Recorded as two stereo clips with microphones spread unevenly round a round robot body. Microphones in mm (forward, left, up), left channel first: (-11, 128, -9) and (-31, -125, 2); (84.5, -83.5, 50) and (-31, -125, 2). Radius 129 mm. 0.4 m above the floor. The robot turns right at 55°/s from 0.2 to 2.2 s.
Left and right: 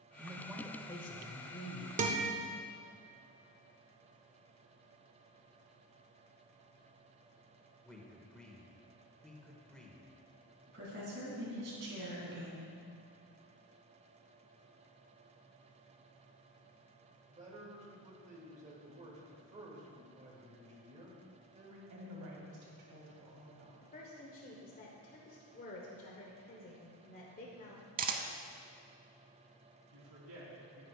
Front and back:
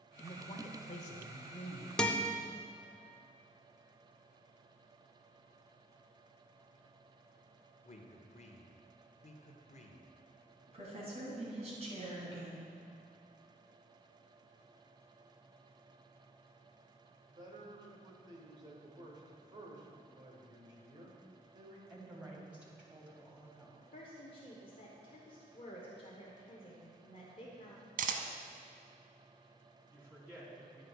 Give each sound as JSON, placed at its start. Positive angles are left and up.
{"t": 0.2, "sound": "a man speaking", "azimuth_deg": -20, "distance_m": 1.0}
{"t": 2.0, "sound": "a guitar", "azimuth_deg": -105, "distance_m": 0.8}
{"t": 7.8, "sound": "a man speaking", "azimuth_deg": 0, "distance_m": 1.1}
{"t": 10.7, "sound": "a woman speaking", "azimuth_deg": -140, "distance_m": 3.0}
{"t": 17.3, "sound": "a man speaking", "azimuth_deg": -155, "distance_m": 1.7}
{"t": 21.9, "sound": "a woman speaking", "azimuth_deg": -95, "distance_m": 2.5}
{"t": 23.8, "sound": "a woman speaking", "azimuth_deg": 70, "distance_m": 1.1}
{"t": 28.0, "sound": "a camera shutter", "azimuth_deg": -155, "distance_m": 0.8}
{"t": 29.9, "sound": "a woman speaking", "azimuth_deg": -90, "distance_m": 3.5}